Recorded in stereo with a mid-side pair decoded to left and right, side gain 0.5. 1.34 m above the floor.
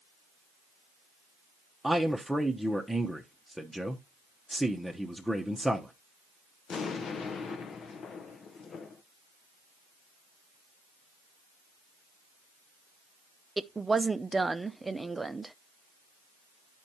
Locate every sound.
1.8 s a man speaking: straight ahead, 0.8 m
6.7 s an explosion: 50° left, 0.7 m
13.6 s a woman speaking: 20° right, 0.5 m